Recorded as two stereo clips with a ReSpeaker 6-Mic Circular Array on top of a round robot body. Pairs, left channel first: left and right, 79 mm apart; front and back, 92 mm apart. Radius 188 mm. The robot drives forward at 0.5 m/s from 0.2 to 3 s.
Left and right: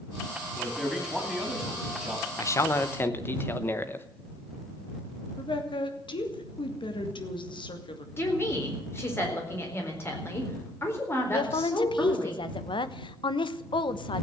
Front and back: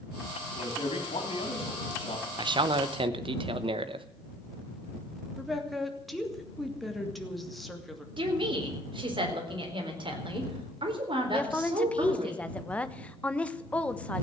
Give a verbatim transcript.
What if there be twenty others on the shop? I shall not attempt a detailed narrative. Rebecca, do you think we'd better do as the circular? Dear me, she said, looking at him intently. Are you wound up so early? As it were, on this old side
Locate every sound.
0.6 s a man speaking: straight ahead, 4.5 m
2.4 s a man speaking: 140° left, 0.7 m; by 4.0 s 155° left, 0.9 m
5.4 s a woman speaking: 90° left, 2.5 m
8.2 s a woman speaking: 150° left, 4 m
11.3 s a woman speaking: 75° left, 1.0 m